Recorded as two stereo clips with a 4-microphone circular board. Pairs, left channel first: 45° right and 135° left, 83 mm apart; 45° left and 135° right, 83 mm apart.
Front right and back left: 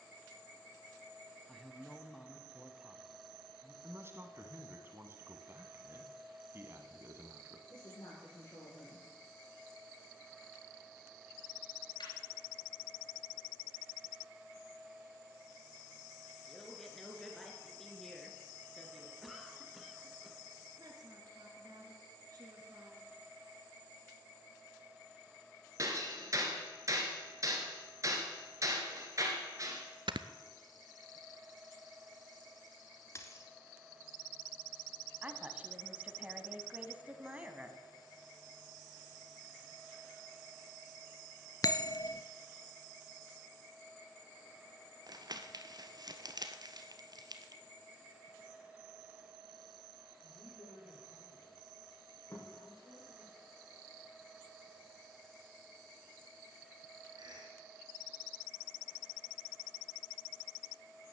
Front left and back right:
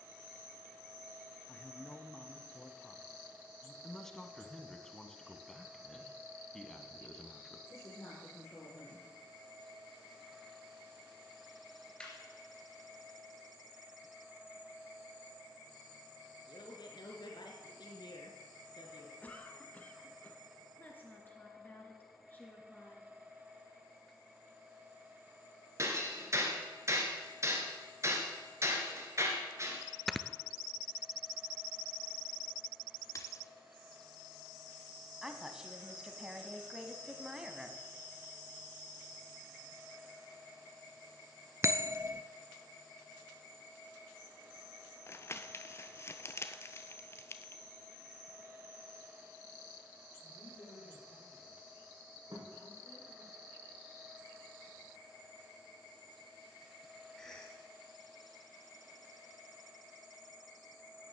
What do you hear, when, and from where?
1.5 s a man speaking: 35° left, 1.0 m
3.8 s a man speaking: 125° left, 1.2 m
7.7 s a woman speaking: 5° right, 6.5 m
12.0 s laughter: 30° right, 3 m
16.5 s a man speaking: 40° left, 2.5 m
19.2 s a cough: 50° left, 1.1 m
20.8 s a woman speaking: 110° left, 2 m
25.8 s hammering: 175° left, 1.9 m
30.1 s snoring: 135° left, 0.6 m
33.1 s a dropped coin: straight ahead, 1.0 m
35.2 s a woman speaking: 160° left, 1.1 m
41.6 s a bell: 80° right, 0.6 m
45.1 s crumpling: 105° left, 0.6 m
50.2 s a woman speaking: 10° right, 6.5 m
52.3 s a thud: 105° right, 4.5 m
57.2 s a cough: 125° left, 3 m